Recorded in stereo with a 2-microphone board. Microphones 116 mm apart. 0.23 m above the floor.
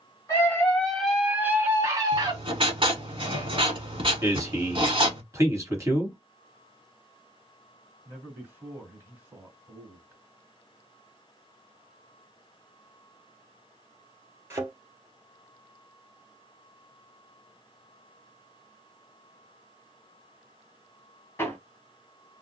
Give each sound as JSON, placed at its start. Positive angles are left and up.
{"t": 0.3, "sound": "a scream", "side_deg": 25, "distance_m": 1.2}
{"t": 2.1, "sound": "writing", "side_deg": -45, "distance_m": 1.0}
{"t": 4.2, "sound": "a man speaking", "side_deg": -25, "distance_m": 1.3}
{"t": 8.1, "sound": "a man speaking", "side_deg": -20, "distance_m": 1.7}
{"t": 14.5, "sound": "a thud", "side_deg": -25, "distance_m": 1.4}
{"t": 21.4, "sound": "hammering", "side_deg": 25, "distance_m": 0.8}